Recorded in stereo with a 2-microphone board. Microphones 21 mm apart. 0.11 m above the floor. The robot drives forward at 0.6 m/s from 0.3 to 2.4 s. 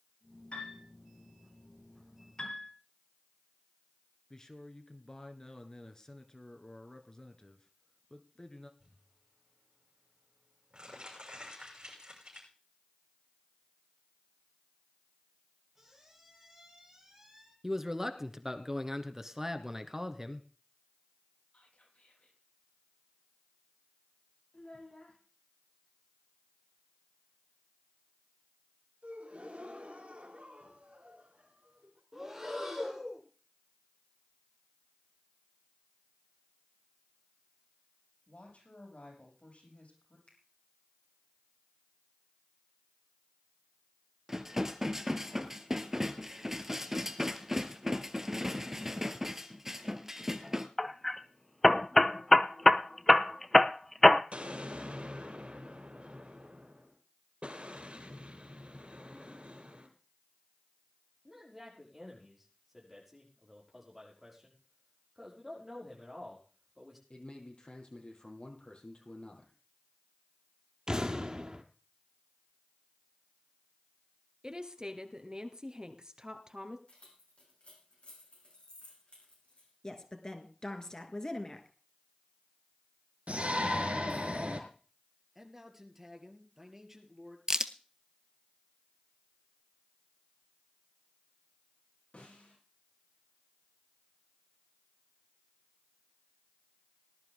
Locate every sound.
0.5 s a piano: 70° left (ahead or behind), 6.5 m
2.4 s a piano: 35° left (ahead or behind), 3 m
4.3 s a man speaking: 30° left (ahead or behind), 1.4 m
8.8 s crumpling: 40° right (ahead or behind), 6.5 m
15.8 s a squeak: 5° right (ahead or behind), 5.5 m
17.6 s a man speaking: 15° right (ahead or behind), 1.1 m
21.5 s whispering: 70° left (ahead or behind), 4 m
24.5 s a child speaking: 50° left (ahead or behind), 3 m
29.0 s a gasp: 75° right (ahead or behind), 3.5 m
32.1 s breathing: 5° right (ahead or behind), 7 m
38.3 s a woman speaking: 65° left (ahead or behind), 6 m
40.3 s a finger snap: 60° left (ahead or behind), 3 m
44.3 s dishes clattering: 15° right (ahead or behind), 1.2 m
50.8 s hammering: 5° left (ahead or behind), 0.7 m
54.3 s an explosion: 60° right (ahead or behind), 3 m
61.2 s a man speaking: 5° right (ahead or behind), 5.5 m
67.1 s a man speaking: 50° left (ahead or behind), 3.5 m
70.9 s an explosion: 35° right (ahead or behind), 1.4 m
74.4 s a woman speaking: 35° right (ahead or behind), 1.7 m
76.9 s keys jangling: 55° left (ahead or behind), 5 m
79.8 s a woman speaking: 30° left (ahead or behind), 1.8 m
83.3 s a shout: 70° right (ahead or behind), 4 m
85.3 s a man speaking: 15° right (ahead or behind), 2.5 m
87.5 s a crack: 30° right (ahead or behind), 0.9 m
92.1 s a snare drum: 75° left (ahead or behind), 9.5 m